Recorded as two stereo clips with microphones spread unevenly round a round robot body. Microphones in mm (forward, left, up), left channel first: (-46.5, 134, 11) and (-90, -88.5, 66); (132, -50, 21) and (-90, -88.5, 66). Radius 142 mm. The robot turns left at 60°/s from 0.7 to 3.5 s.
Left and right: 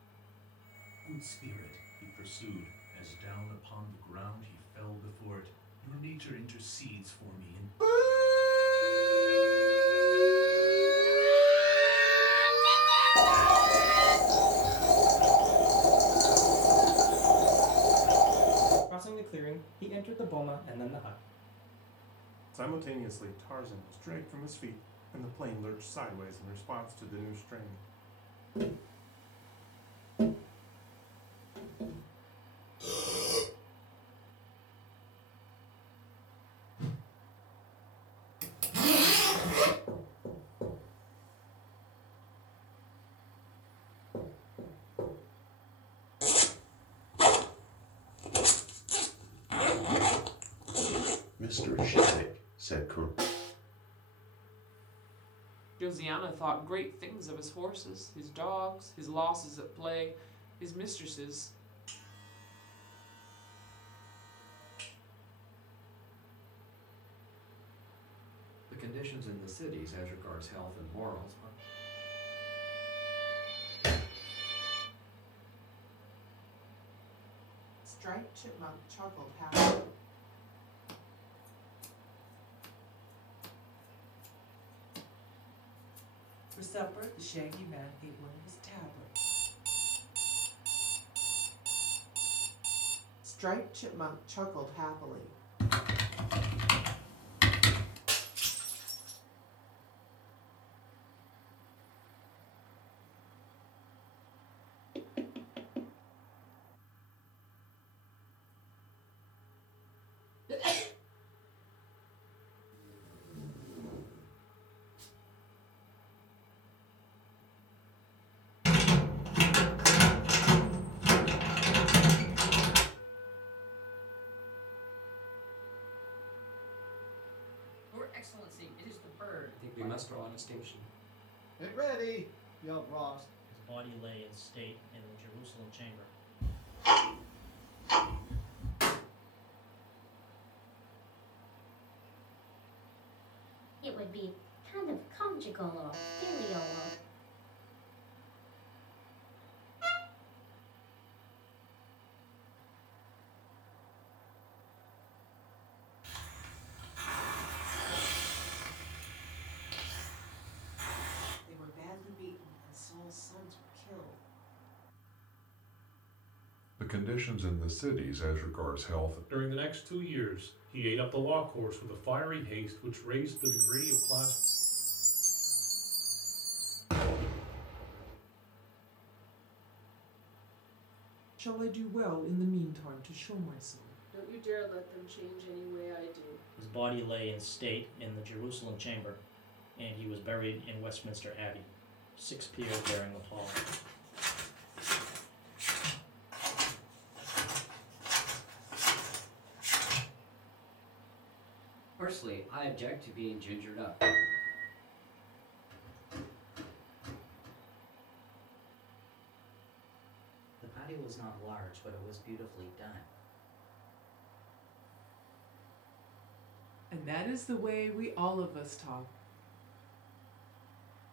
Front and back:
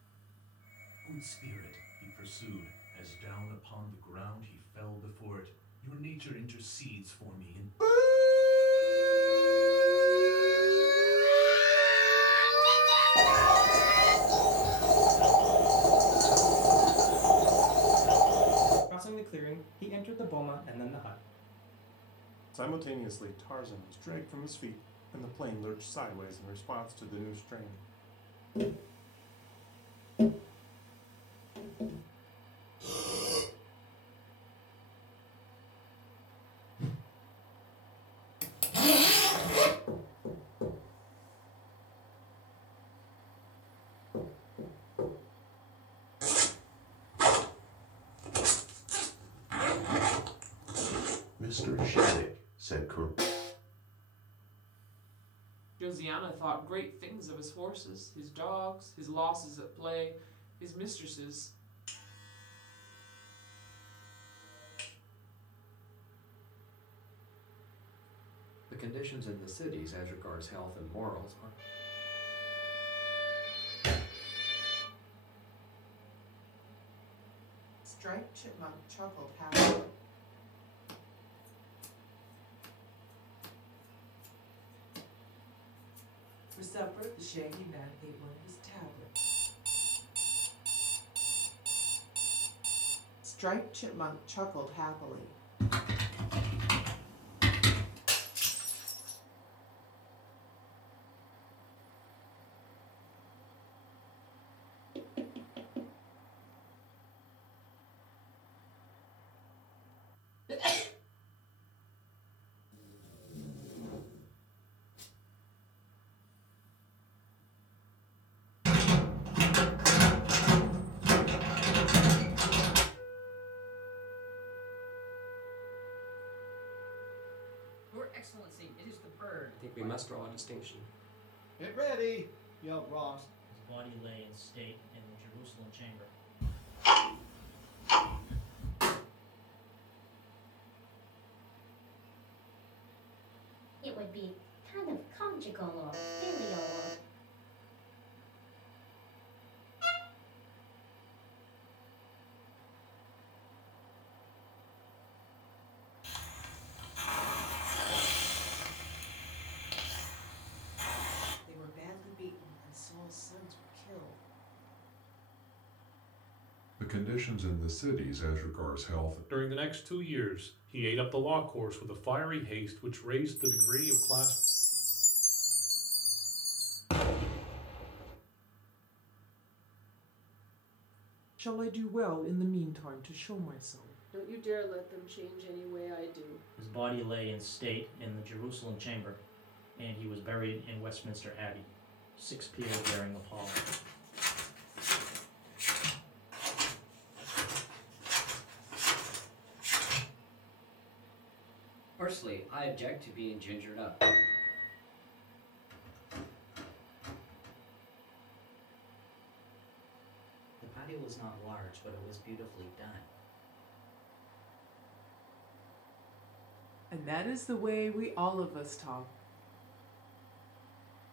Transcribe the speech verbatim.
Good spirit, he pursued, as down upon the ground he fell before it. Your nature intercedes for me in... Crossing the clearing, he entered the boma and then the hut. Simultaneously, Tarzan was dragged from his feet, and the plane lurched sideways in response to the new strain. Mister Shattuck, said Colonel. Josiana thought great things of his horses, his dogs, his losses at play, his mistresses. The conditions in the cities as regards health and morals are... Striped Chipmunk chuckled happily. For supper, the Shaggy Man ate one of his tablets. Striped Chipmunk chuckled happily. Excellency, it is the bird. I think we must draw on a station. Get ready, yelled Ross. His body lay in state in the Jerusalem chamber. It would be kind of conjugal or filial or... Sons were killed. The conditions in the cities as regards health. During the next two years, he ate up the law course with a fiery haste which raised the degree of class. Shall I do well in the meantime to show myself? Don't you dare let them change any way I do. His body lay in state in the Jerusalem chamber, and he was buried in Westminster Abbey. Six peers bearing the pall. Personally, I object to being gingered up. The patio was not large, but it was beautifully done. And that is the way we all of us talk.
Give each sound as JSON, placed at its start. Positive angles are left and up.
{"t": 1.0, "sound": "a man speaking", "azimuth_deg": -145, "distance_m": 1.5}
{"t": 7.8, "sound": "a scream", "azimuth_deg": -25, "distance_m": 1.2}
{"t": 13.2, "sound": "boiling", "azimuth_deg": 90, "distance_m": 1.0}
{"t": 18.9, "sound": "a man speaking", "azimuth_deg": 40, "distance_m": 0.9}
{"t": 22.5, "sound": "a man speaking", "azimuth_deg": -5, "distance_m": 0.6}
{"t": 28.6, "sound": "tapping", "azimuth_deg": -15, "distance_m": 1.1}
{"t": 32.8, "sound": "breathing", "azimuth_deg": 120, "distance_m": 1.3}
{"t": 36.8, "sound": "a whoosh", "azimuth_deg": 65, "distance_m": 0.8}
{"t": 38.4, "sound": "a zipper", "azimuth_deg": -60, "distance_m": 0.9}
{"t": 39.9, "sound": "knocking", "azimuth_deg": 15, "distance_m": 1.0}
{"t": 46.2, "sound": "a zipper", "azimuth_deg": 145, "distance_m": 0.6}
{"t": 51.4, "sound": "a man speaking", "azimuth_deg": 100, "distance_m": 1.0}
{"t": 53.2, "sound": "a snare drum", "azimuth_deg": -5, "distance_m": 1.6}
{"t": 55.8, "sound": "a woman speaking", "azimuth_deg": 160, "distance_m": 1.1}
{"t": 61.9, "sound": "a buzzer", "azimuth_deg": -25, "distance_m": 1.0}
{"t": 68.7, "sound": "a man speaking", "azimuth_deg": -30, "distance_m": 1.2}
{"t": 71.6, "sound": "a violin", "azimuth_deg": -25, "distance_m": 2.0}
{"t": 73.8, "sound": "a thud", "azimuth_deg": 150, "distance_m": 0.9}
{"t": 77.8, "sound": "a woman speaking", "azimuth_deg": -20, "distance_m": 2.0}
{"t": 79.5, "sound": "a pop", "azimuth_deg": -35, "distance_m": 1.9}
{"t": 80.9, "sound": "scissors", "azimuth_deg": 50, "distance_m": 0.7}
{"t": 86.6, "sound": "a woman speaking", "azimuth_deg": 135, "distance_m": 1.9}
{"t": 89.2, "sound": "an alarm clock", "azimuth_deg": -100, "distance_m": 0.7}
{"t": 93.2, "sound": "a woman speaking", "azimuth_deg": -20, "distance_m": 0.9}
{"t": 95.6, "sound": "typing on a keyboard", "azimuth_deg": 95, "distance_m": 0.7}
{"t": 98.1, "sound": "breaking glass", "azimuth_deg": -25, "distance_m": 1.8}
{"t": 105.0, "sound": "knocking", "azimuth_deg": 125, "distance_m": 0.6}
{"t": 110.5, "sound": "a sneeze", "azimuth_deg": -70, "distance_m": 1.9}
{"t": 112.7, "sound": "tape being pulled", "azimuth_deg": -25, "distance_m": 0.8}
{"t": 118.7, "sound": "a rattle", "azimuth_deg": 145, "distance_m": 1.2}
{"t": 122.9, "sound": "a flute", "azimuth_deg": 90, "distance_m": 2.0}
{"t": 127.9, "sound": "a man speaking", "azimuth_deg": 95, "distance_m": 2.5}
{"t": 129.5, "sound": "a man speaking", "azimuth_deg": -75, "distance_m": 1.7}
{"t": 131.6, "sound": "a man speaking", "azimuth_deg": 30, "distance_m": 0.7}
{"t": 133.5, "sound": "a man speaking", "azimuth_deg": 130, "distance_m": 2.0}
{"t": 136.4, "sound": "ticking", "azimuth_deg": 0, "distance_m": 0.8}
{"t": 138.8, "sound": "a pop", "azimuth_deg": 110, "distance_m": 1.6}
{"t": 143.8, "sound": "a woman speaking", "azimuth_deg": 105, "distance_m": 2.0}
{"t": 145.9, "sound": "a buzzer", "azimuth_deg": -85, "distance_m": 1.0}
{"t": 149.8, "sound": "a violin", "azimuth_deg": -15, "distance_m": 1.0}
{"t": 156.0, "sound": "a hiss", "azimuth_deg": -55, "distance_m": 0.6}
{"t": 161.5, "sound": "a woman speaking", "azimuth_deg": 15, "distance_m": 1.6}
{"t": 166.8, "sound": "a man speaking", "azimuth_deg": 160, "distance_m": 1.0}
{"t": 169.3, "sound": "a man speaking", "azimuth_deg": -60, "distance_m": 1.2}
{"t": 173.4, "sound": "a chime", "azimuth_deg": -55, "distance_m": 1.3}
{"t": 176.9, "sound": "an explosion", "azimuth_deg": -25, "distance_m": 0.6}
{"t": 181.4, "sound": "a woman speaking", "azimuth_deg": -70, "distance_m": 0.6}
{"t": 184.1, "sound": "a woman speaking", "azimuth_deg": -75, "distance_m": 0.8}
{"t": 186.6, "sound": "a man speaking", "azimuth_deg": 100, "distance_m": 0.8}
{"t": 192.6, "sound": "scissors", "azimuth_deg": 0, "distance_m": 0.8}
{"t": 196.3, "sound": "scissors", "azimuth_deg": 135, "distance_m": 1.8}
{"t": 202.0, "sound": "a man speaking", "azimuth_deg": -30, "distance_m": 2.0}
{"t": 204.0, "sound": "a piano", "azimuth_deg": -35, "distance_m": 1.8}
{"t": 205.7, "sound": "a rattle", "azimuth_deg": -25, "distance_m": 2.0}
{"t": 210.6, "sound": "a man speaking", "azimuth_deg": -35, "distance_m": 2.0}
{"t": 216.9, "sound": "a woman speaking", "azimuth_deg": -75, "distance_m": 0.6}